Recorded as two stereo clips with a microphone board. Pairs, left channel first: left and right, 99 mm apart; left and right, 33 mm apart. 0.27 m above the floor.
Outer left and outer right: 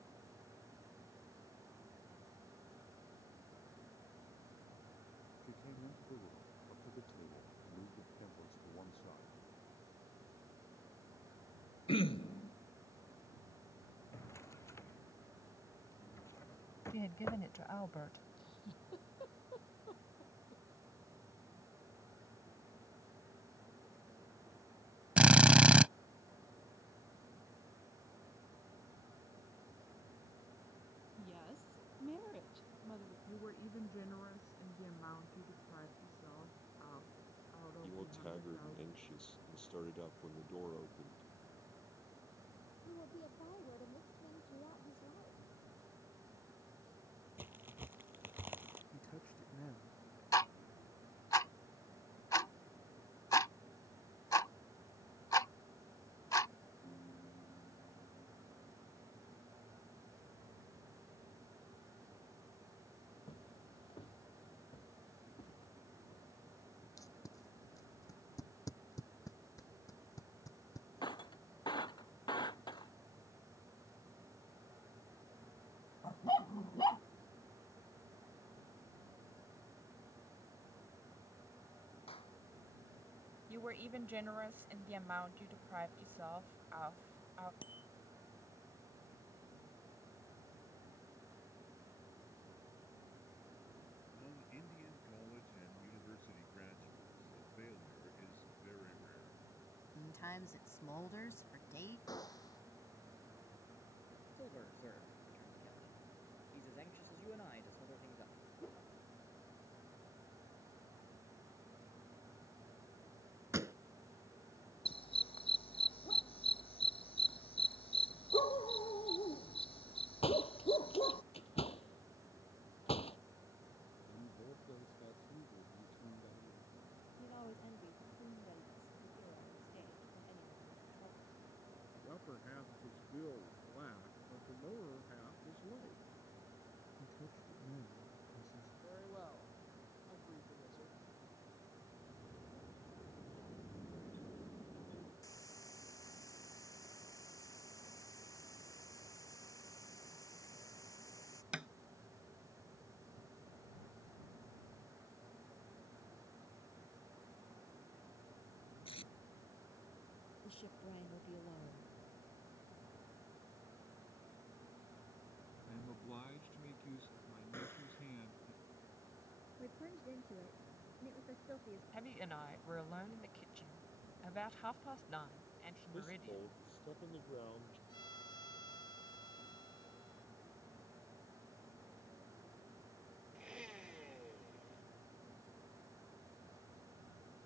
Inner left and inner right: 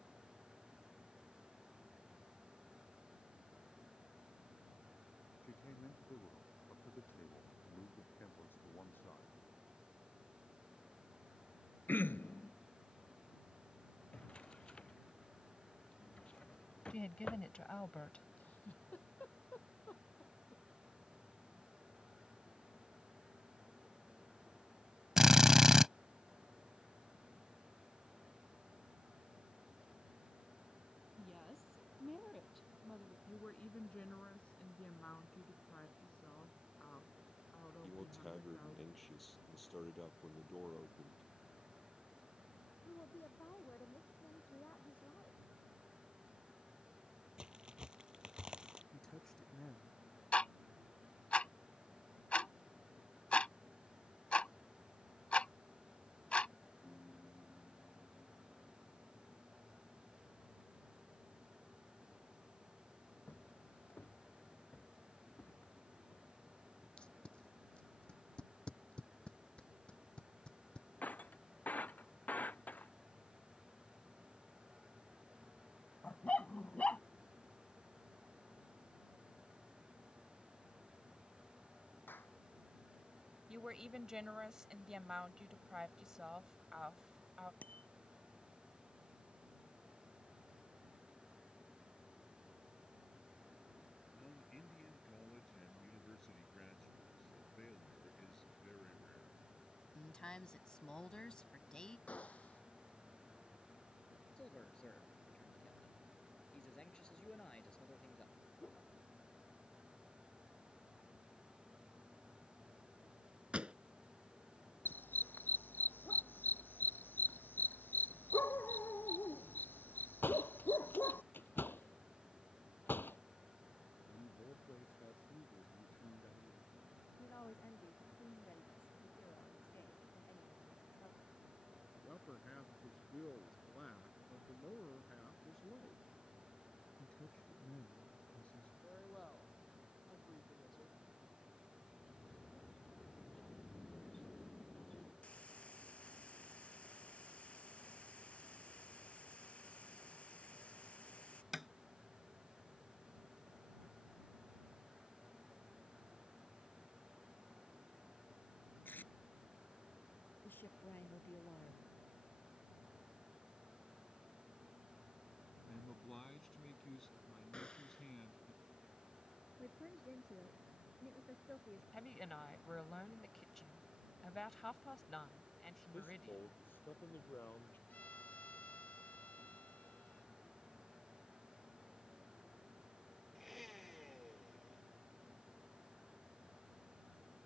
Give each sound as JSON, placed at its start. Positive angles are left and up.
{"t": 5.4, "sound": "a man speaking", "side_deg": 85}
{"t": 11.9, "sound": "throat clearing", "side_deg": 70}
{"t": 14.1, "sound": "a drawer", "side_deg": 30}
{"t": 16.9, "sound": "a woman speaking", "side_deg": 30}
{"t": 18.4, "sound": "a giggle", "side_deg": 55}
{"t": 25.2, "sound": "a drill", "side_deg": -15}
{"t": 31.2, "sound": "a woman speaking", "side_deg": 0}
{"t": 33.3, "sound": "a woman speaking", "side_deg": 30}
{"t": 37.8, "sound": "a man speaking", "side_deg": 5}
{"t": 42.9, "sound": "a woman speaking", "side_deg": 65}
{"t": 47.4, "sound": "a crack", "side_deg": -20}
{"t": 48.9, "sound": "a man speaking", "side_deg": 15}
{"t": 50.3, "sound": "ticking", "side_deg": 35}
{"t": 56.8, "sound": "a piano", "side_deg": 40}
{"t": 63.3, "sound": "footsteps", "side_deg": 65}
{"t": 67.0, "sound": "tape being pulled", "side_deg": 35}
{"t": 71.0, "sound": "breaking glass", "side_deg": 50}
{"t": 76.0, "sound": "a dog barking", "side_deg": 45}
{"t": 82.1, "sound": "a clap", "side_deg": 75}
{"t": 83.5, "sound": "a woman speaking", "side_deg": -20}
{"t": 87.6, "sound": "a bicycle bell", "side_deg": 55}
{"t": 94.1, "sound": "a man speaking", "side_deg": 20}
{"t": 100.0, "sound": "a woman speaking", "side_deg": 25}
{"t": 102.1, "sound": "a gunshot", "side_deg": 40}
{"t": 104.4, "sound": "a man speaking", "side_deg": 20}
{"t": 108.6, "sound": "a whoosh", "side_deg": 10}
{"t": 113.5, "sound": "a pop", "side_deg": -30}
{"t": 114.8, "sound": "a dog barking", "side_deg": 70}
{"t": 120.2, "sound": "a door slam", "side_deg": 85}
{"t": 124.1, "sound": "a man speaking", "side_deg": 75}
{"t": 127.2, "sound": "a woman speaking", "side_deg": 85}
{"t": 131.9, "sound": "a man speaking", "side_deg": 15}
{"t": 137.0, "sound": "a man speaking", "side_deg": 35}
{"t": 138.8, "sound": "a woman speaking", "side_deg": 0}
{"t": 141.8, "sound": "a sliding door", "side_deg": 20}
{"t": 145.2, "sound": "frying", "side_deg": 35}
{"t": 151.5, "sound": "tapping", "side_deg": -10}
{"t": 158.8, "sound": "tape being pulled", "side_deg": 70}
{"t": 160.4, "sound": "a woman speaking", "side_deg": 75}
{"t": 165.7, "sound": "a man speaking", "side_deg": 15}
{"t": 167.5, "sound": "a gunshot", "side_deg": 25}
{"t": 169.6, "sound": "a woman speaking", "side_deg": -5}
{"t": 171.9, "sound": "a woman speaking", "side_deg": 10}
{"t": 175.9, "sound": "a man speaking", "side_deg": 75}
{"t": 177.9, "sound": "a violin", "side_deg": 50}
{"t": 183.3, "sound": "a blender", "side_deg": -10}